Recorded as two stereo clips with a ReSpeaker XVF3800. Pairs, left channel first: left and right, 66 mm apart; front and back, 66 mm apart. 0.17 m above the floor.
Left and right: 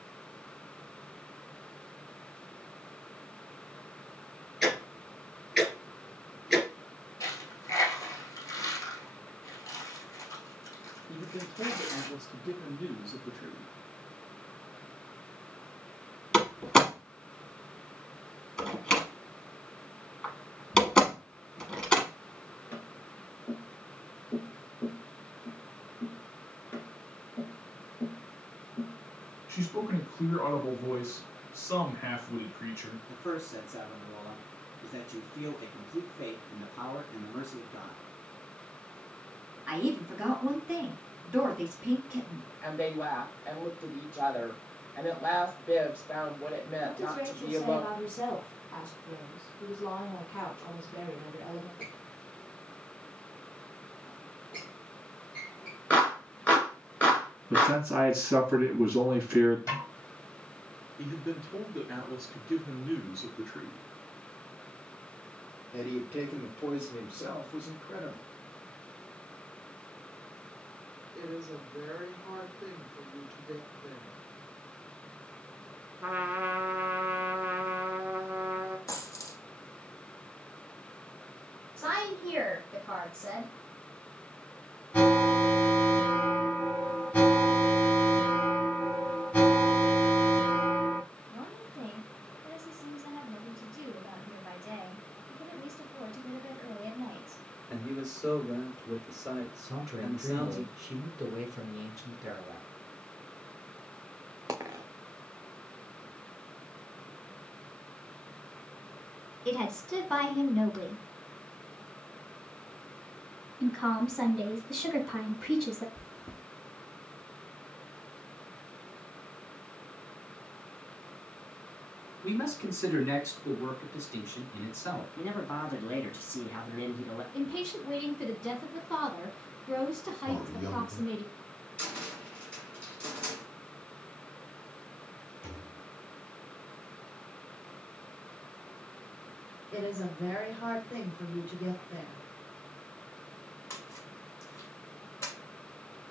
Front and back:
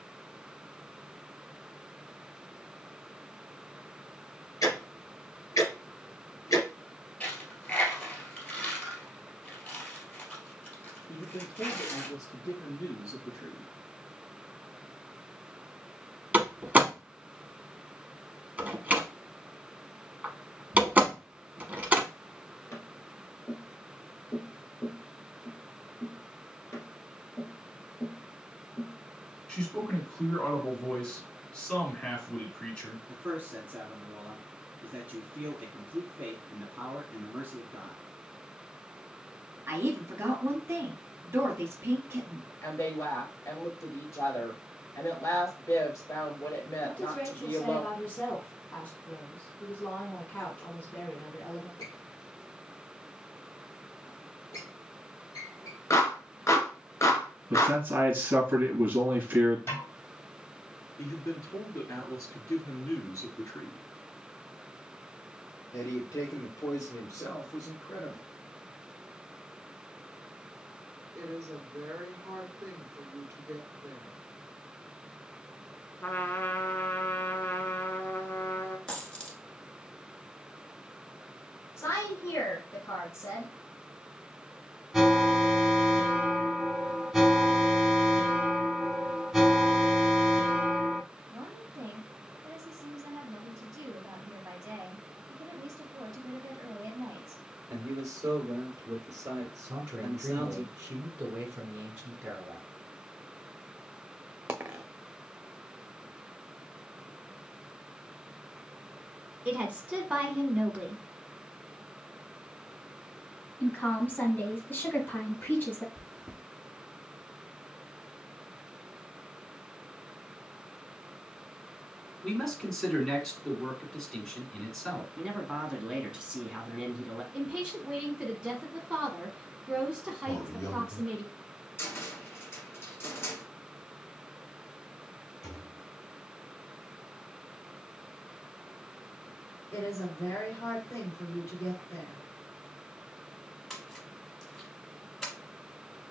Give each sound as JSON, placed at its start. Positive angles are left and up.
{"t": 4.6, "sound": "ticking", "azimuth_deg": 10, "distance_m": 2.5}
{"t": 7.2, "sound": "a dropped coin", "azimuth_deg": 60, "distance_m": 1.6}
{"t": 11.1, "sound": "a man speaking", "azimuth_deg": 10, "distance_m": 3.0}
{"t": 16.3, "sound": "a door slam", "azimuth_deg": 155, "distance_m": 0.9}
{"t": 22.7, "sound": "tapping", "azimuth_deg": 40, "distance_m": 1.5}
{"t": 29.5, "sound": "a man speaking", "azimuth_deg": 70, "distance_m": 2.0}
{"t": 33.1, "sound": "a man speaking", "azimuth_deg": 135, "distance_m": 1.5}
{"t": 39.7, "sound": "a woman speaking", "azimuth_deg": -160, "distance_m": 2.5}
{"t": 42.6, "sound": "a woman speaking", "azimuth_deg": 35, "distance_m": 3.5}
{"t": 46.8, "sound": "a woman speaking", "azimuth_deg": 45, "distance_m": 1.2}
{"t": 51.8, "sound": "a squeak", "azimuth_deg": 20, "distance_m": 3.5}
{"t": 55.9, "sound": "a clap", "azimuth_deg": 25, "distance_m": 1.7}
{"t": 57.5, "sound": "a man speaking", "azimuth_deg": -155, "distance_m": 1.9}
{"t": 59.7, "sound": "a snare drum", "azimuth_deg": 50, "distance_m": 2.5}
{"t": 61.0, "sound": "a man speaking", "azimuth_deg": 15, "distance_m": 3.0}
{"t": 65.7, "sound": "a man speaking", "azimuth_deg": 35, "distance_m": 3.0}
{"t": 71.2, "sound": "a woman speaking", "azimuth_deg": 170, "distance_m": 2.5}
{"t": 76.0, "sound": "a trumpet", "azimuth_deg": -35, "distance_m": 1.0}
{"t": 78.9, "sound": "a dropped coin", "azimuth_deg": 70, "distance_m": 1.0}
{"t": 81.8, "sound": "a woman speaking", "azimuth_deg": 15, "distance_m": 1.4}
{"t": 84.9, "sound": "an alarm", "azimuth_deg": 105, "distance_m": 0.9}
{"t": 91.3, "sound": "a woman speaking", "azimuth_deg": 160, "distance_m": 2.0}
{"t": 97.7, "sound": "a man speaking", "azimuth_deg": 180, "distance_m": 2.5}
{"t": 99.6, "sound": "a man speaking", "azimuth_deg": 180, "distance_m": 1.3}
{"t": 104.5, "sound": "a dropped coin", "azimuth_deg": -130, "distance_m": 0.7}
{"t": 109.5, "sound": "a woman speaking", "azimuth_deg": 150, "distance_m": 1.1}
{"t": 113.6, "sound": "a woman speaking", "azimuth_deg": 10, "distance_m": 1.7}
{"t": 116.0, "sound": "chewing", "azimuth_deg": 85, "distance_m": 1.2}
{"t": 122.2, "sound": "a man speaking", "azimuth_deg": 85, "distance_m": 1.7}
{"t": 125.2, "sound": "a man speaking", "azimuth_deg": 115, "distance_m": 1.1}
{"t": 127.3, "sound": "a woman speaking", "azimuth_deg": 135, "distance_m": 1.1}
{"t": 130.2, "sound": "a man speaking", "azimuth_deg": 30, "distance_m": 3.0}
{"t": 131.8, "sound": "a cupboard door", "azimuth_deg": 25, "distance_m": 1.7}
{"t": 135.4, "sound": "a thud", "azimuth_deg": 30, "distance_m": 3.0}
{"t": 139.7, "sound": "a woman speaking", "azimuth_deg": 35, "distance_m": 3.0}
{"t": 143.7, "sound": "a splash", "azimuth_deg": 85, "distance_m": 1.6}